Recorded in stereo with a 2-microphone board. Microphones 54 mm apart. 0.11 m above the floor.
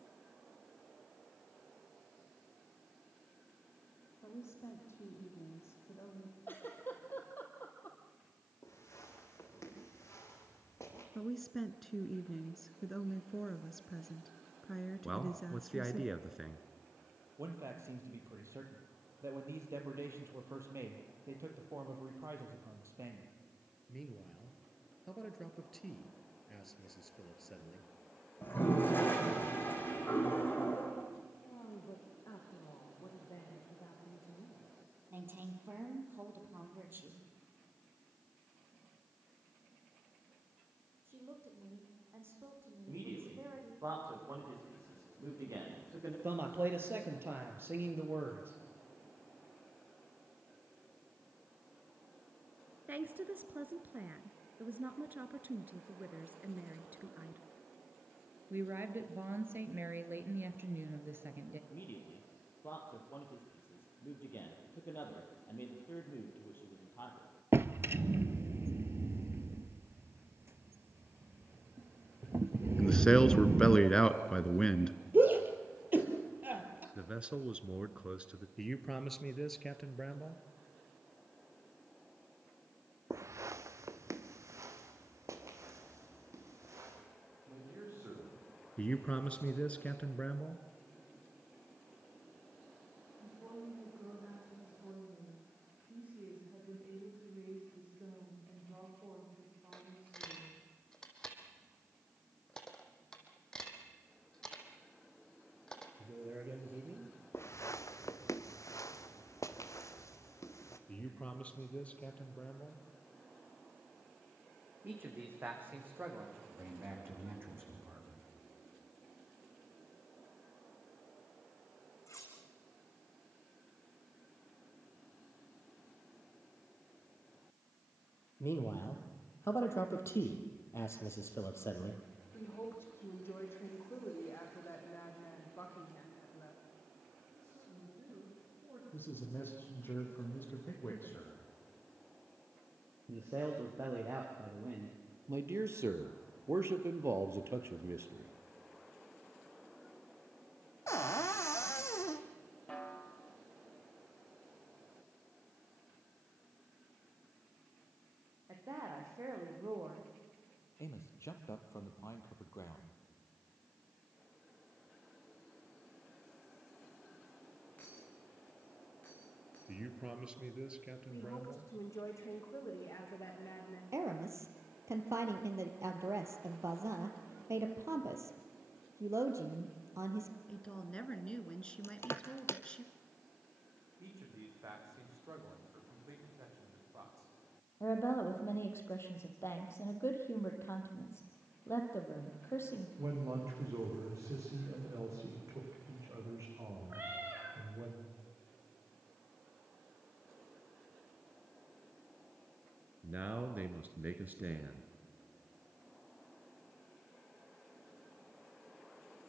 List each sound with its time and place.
4.2 s a woman speaking: 55° left (ahead or behind), 5 m
6.5 s a giggle: 40° left (ahead or behind), 3.5 m
8.6 s footsteps: 60° left (ahead or behind), 7 m; by 11.1 s 65° left (ahead or behind), 10 m
11.2 s a woman speaking: 5° left (ahead or behind), 1.1 m
15.1 s a man speaking: 10° right (ahead or behind), 1.2 m
17.4 s a man speaking: 60° right (ahead or behind), 3.5 m
23.9 s a man speaking: 5° left (ahead or behind), 2 m
28.4 s a toilet flushing: 40° left (ahead or behind), 5 m
31.4 s a woman speaking: 75° left (ahead or behind), 5.5 m
35.1 s a woman speaking: 45° right (ahead or behind), 4 m
41.0 s a woman speaking: 45° right (ahead or behind), 6 m
42.9 s a man speaking: 75° right (ahead or behind), 9 m
46.2 s a man speaking: 45° right (ahead or behind), 3 m
52.9 s a woman speaking: 35° right (ahead or behind), 1.4 m
58.5 s a woman speaking: 45° right (ahead or behind), 2 m
61.7 s a man speaking: 45° left (ahead or behind), 3.5 m
67.5 s a drawer: 55° right (ahead or behind), 0.7 m
72.8 s a man speaking: 15° left (ahead or behind), 1.1 m
75.1 s a shout: 35° right (ahead or behind), 3.5 m
77.0 s a man speaking: 20° right (ahead or behind), 1.1 m
78.6 s a man speaking: 5° left (ahead or behind), 1.5 m
83.1 s footsteps: 70° right (ahead or behind), 0.5 m; by 87.0 s 65° right (ahead or behind), 6 m
87.5 s a man speaking: 40° right (ahead or behind), 9.5 m
88.8 s a man speaking: 25° left (ahead or behind), 1.3 m
93.2 s a woman speaking: 30° right (ahead or behind), 8 m
99.7 s a dropped coin: 15° left (ahead or behind), 3 m
106.0 s a man speaking: 40° right (ahead or behind), 2.5 m
107.3 s footsteps: 55° left (ahead or behind), 0.9 m; by 110.8 s 70° left (ahead or behind), 3 m
110.9 s a man speaking: 25° left (ahead or behind), 3.5 m
114.8 s a man speaking: 40° right (ahead or behind), 5.5 m
116.5 s a man speaking: 50° right (ahead or behind), 7 m
122.1 s cutlery clinking: 80° left, 4.5 m
128.4 s a man speaking: 55° left (ahead or behind), 3 m
132.3 s a woman speaking: 45° left (ahead or behind), 5 m
137.3 s a man speaking: 65° right (ahead or behind), 8 m
138.9 s a man speaking: 40° left (ahead or behind), 5 m
143.1 s a man speaking: 55° right (ahead or behind), 3.5 m
145.3 s a man speaking: 55° right (ahead or behind), 2 m
150.9 s a cupboard door: 60° left (ahead or behind), 1.7 m
152.7 s a snare drum: 15° left (ahead or behind), 4 m
158.5 s a woman speaking: 60° right (ahead or behind), 5.5 m
160.8 s a man speaking: 65° left (ahead or behind), 2.5 m
167.8 s a clink: 30° left (ahead or behind), 6.5 m
169.7 s a man speaking: 20° right (ahead or behind), 2.5 m
171.1 s a woman speaking: 70° left (ahead or behind), 6.5 m
173.9 s a woman speaking: 65° right (ahead or behind), 2.5 m
180.5 s a woman speaking: 20° left (ahead or behind), 1.7 m
181.8 s crushing: 50° left (ahead or behind), 1.1 m
184.0 s a man speaking: 75° right (ahead or behind), 6 m
187.8 s a woman speaking: 55° left (ahead or behind), 3.5 m
193.0 s a man speaking: 80° right, 8.5 m
196.9 s a cat meowing: 40° right (ahead or behind), 5.5 m
203.0 s a man speaking: 35° right (ahead or behind), 1.4 m